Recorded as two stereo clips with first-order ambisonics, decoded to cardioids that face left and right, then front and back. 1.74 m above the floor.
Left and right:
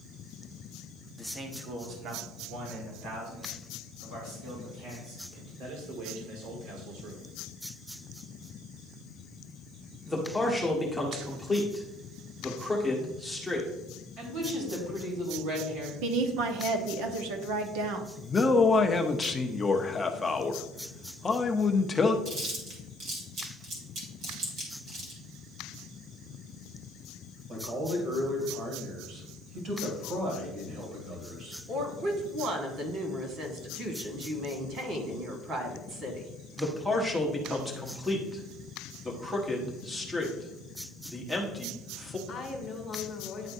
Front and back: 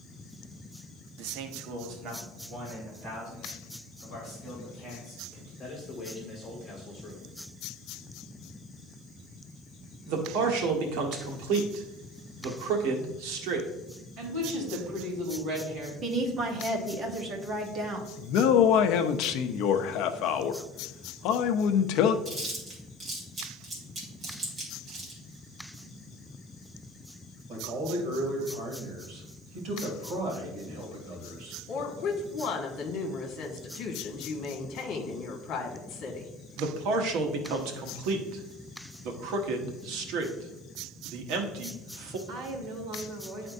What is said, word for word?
The same tools, not one in a thousand of our skilled mechanics. That is the way to miss Oldcastle's room. The partial becomes complete, the crooked straight. And which is the pretty little red hair? Beneath my head, the others are dragged down. No, I haven't seen your half hour. I wouldn't tell. Like all the earlier pioneers, he took a pride in helping others. Or which one of the numerous institutions you maintain in your private city? The partial becomes complete, the crooked straight, the empty full. I am no longer royal.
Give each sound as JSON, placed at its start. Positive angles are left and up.
{"t": 1.2, "sound": "a man speaking", "azimuth_deg": 175, "distance_m": 0.8}
{"t": 5.6, "sound": "a man speaking", "azimuth_deg": -70, "distance_m": 1.8}
{"t": 10.1, "sound": "a man speaking", "azimuth_deg": 180, "distance_m": 1.4}
{"t": 14.2, "sound": "a woman speaking", "azimuth_deg": -135, "distance_m": 3.0}
{"t": 16.0, "sound": "a woman speaking", "azimuth_deg": -120, "distance_m": 1.0}
{"t": 18.2, "sound": "a man speaking", "azimuth_deg": 15, "distance_m": 0.6}
{"t": 22.2, "sound": "chewing", "azimuth_deg": -120, "distance_m": 2.0}
{"t": 27.5, "sound": "a man speaking", "azimuth_deg": -145, "distance_m": 2.5}
{"t": 31.7, "sound": "a woman speaking", "azimuth_deg": -40, "distance_m": 1.5}
{"t": 36.6, "sound": "a man speaking", "azimuth_deg": 180, "distance_m": 1.1}
{"t": 42.3, "sound": "a woman speaking", "azimuth_deg": 165, "distance_m": 1.2}